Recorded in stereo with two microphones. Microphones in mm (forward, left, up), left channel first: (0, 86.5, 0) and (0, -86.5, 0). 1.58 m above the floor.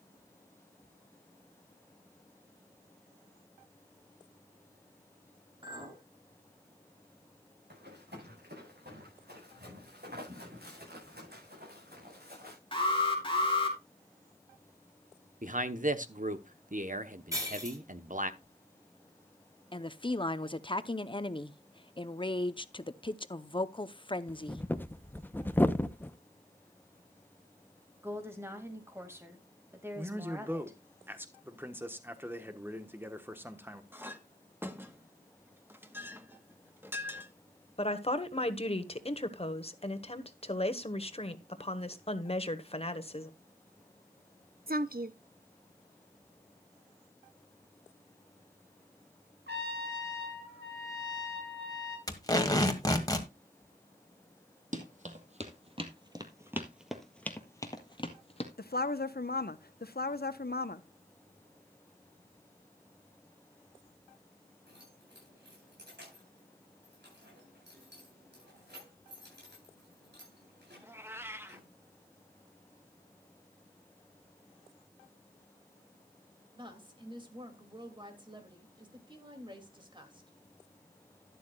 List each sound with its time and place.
5.6 s a clink: 30° right (ahead or behind), 8.5 m
7.7 s running footsteps: 75° right (ahead or behind), 10 m; by 12.6 s 65° right (ahead or behind), 7 m
12.7 s an alarm: 30° left (ahead or behind), 3.5 m
15.4 s a man speaking: 50° right (ahead or behind), 1.0 m
17.3 s breaking glass: 20° right (ahead or behind), 3.5 m
19.7 s a woman speaking: 30° left (ahead or behind), 0.7 m
24.3 s breathing: 10° left (ahead or behind), 0.7 m
28.0 s a woman speaking: 15° right (ahead or behind), 2 m
29.9 s a man speaking: 15° right (ahead or behind), 1.2 m
33.9 s a clink: 10° right (ahead or behind), 1.0 m
37.8 s a woman speaking: 35° left (ahead or behind), 1.2 m
44.7 s a woman speaking: 60° right (ahead or behind), 0.7 m
49.5 s a trumpet: 80° right, 2.5 m
52.1 s tape being pulled: 20° left (ahead or behind), 1.5 m
54.7 s running footsteps: 50° right (ahead or behind), 2.5 m; by 58.5 s 35° left (ahead or behind), 2 m
58.6 s a woman speaking: 65° left (ahead or behind), 0.9 m
64.7 s keys jangling: 80° right, 8 m
70.8 s a cat meowing: 15° right (ahead or behind), 1.0 m
76.5 s a woman speaking: 30° right (ahead or behind), 2.5 m